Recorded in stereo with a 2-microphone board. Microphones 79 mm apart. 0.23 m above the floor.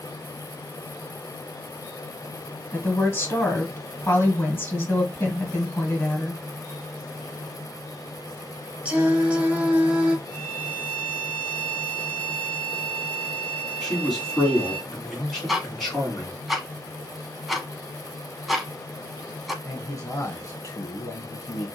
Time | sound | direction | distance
2.7 | a woman speaking | 30° left (ahead or behind) | 1.4 m
8.8 | singing | 15° right (ahead or behind) | 0.7 m
10.3 | a violin | 30° left (ahead or behind) | 2 m
13.8 | a man speaking | centre (ahead or behind) | 2 m
15.5 | ticking | 5° right (ahead or behind) | 0.7 m
19.6 | a man speaking | 40° left (ahead or behind) | 1.6 m